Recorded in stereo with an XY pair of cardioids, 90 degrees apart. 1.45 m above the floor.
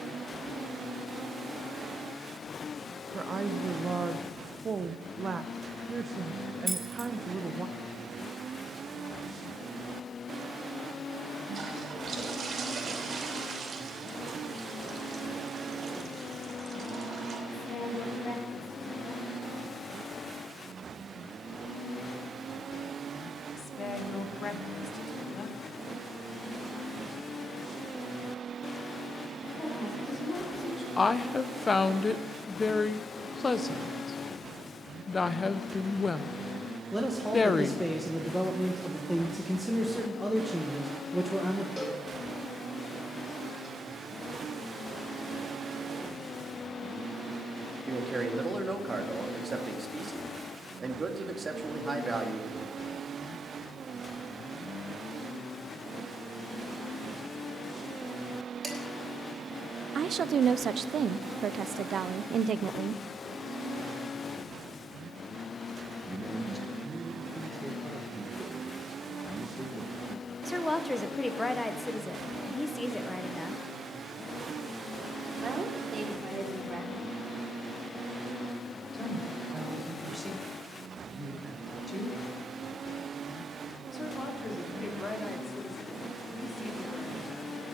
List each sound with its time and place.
3.1 s a woman speaking: 40° right, 0.8 m
6.7 s keys jangling: 5° right, 2 m
11.5 s a toilet flushing: 50° right, 3 m
17.5 s a woman speaking: 60° left, 4.5 m
23.6 s a woman speaking: 55° left, 2 m
29.6 s a woman speaking: 25° left, 6 m
31.0 s a woman speaking: 35° left, 1.0 m
36.9 s a man speaking: 5° left, 1.7 m
41.8 s a cowbell: straight ahead, 6.5 m
47.9 s a man speaking: 30° right, 2.5 m
58.6 s dishes clattering: 25° right, 5.5 m
60.0 s a woman speaking: 60° right, 0.7 m
66.1 s a man speaking: 15° right, 1.9 m
70.5 s a woman speaking: 20° left, 1.2 m
75.4 s a woman speaking: 40° right, 3.5 m
78.9 s a woman speaking: 10° left, 6 m
83.9 s a woman speaking: 40° left, 3.5 m